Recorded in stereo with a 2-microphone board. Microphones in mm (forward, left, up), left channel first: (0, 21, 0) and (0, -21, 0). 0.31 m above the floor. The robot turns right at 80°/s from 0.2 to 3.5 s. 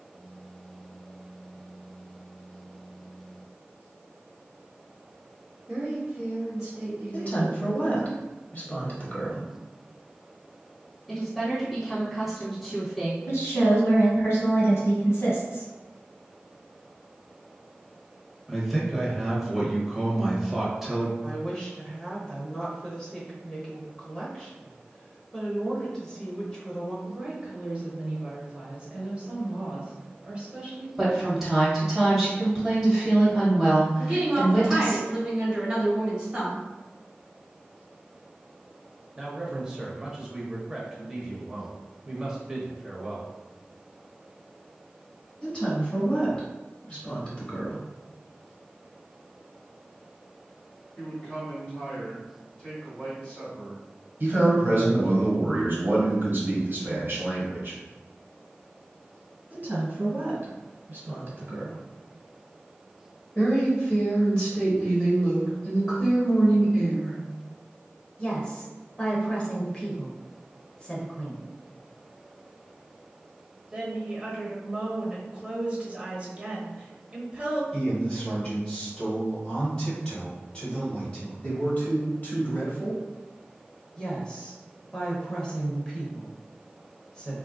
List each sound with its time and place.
5.7 s a woman speaking: 15° right (ahead or behind), 1.0 m
7.1 s a woman speaking: 35° left (ahead or behind), 1.0 m
11.1 s a woman speaking: centre (ahead or behind), 1.2 m
13.3 s a woman speaking: 50° left (ahead or behind), 1.7 m
18.5 s a man speaking: 5° right (ahead or behind), 1.0 m
21.2 s a woman speaking: 15° left (ahead or behind), 0.9 m
27.1 s a woman speaking: 25° right (ahead or behind), 1.3 m
31.0 s a woman speaking: centre (ahead or behind), 1.7 m
34.0 s a woman speaking: 20° right (ahead or behind), 1.7 m
39.2 s a man speaking: 15° right (ahead or behind), 0.9 m
45.4 s a woman speaking: 20° left (ahead or behind), 1.6 m
51.0 s a man speaking: 20° left (ahead or behind), 1.8 m
54.2 s a man speaking: 50° right (ahead or behind), 1.5 m
59.5 s a woman speaking: 40° right (ahead or behind), 2.0 m
63.4 s a woman speaking: 15° left (ahead or behind), 1.5 m
68.2 s a woman speaking: 20° left (ahead or behind), 0.9 m
73.7 s a woman speaking: 30° right (ahead or behind), 1.0 m
77.7 s a man speaking: 15° left (ahead or behind), 1.5 m
81.4 s a man speaking: 35° left (ahead or behind), 1.5 m
84.0 s a woman speaking: 20° left (ahead or behind), 0.9 m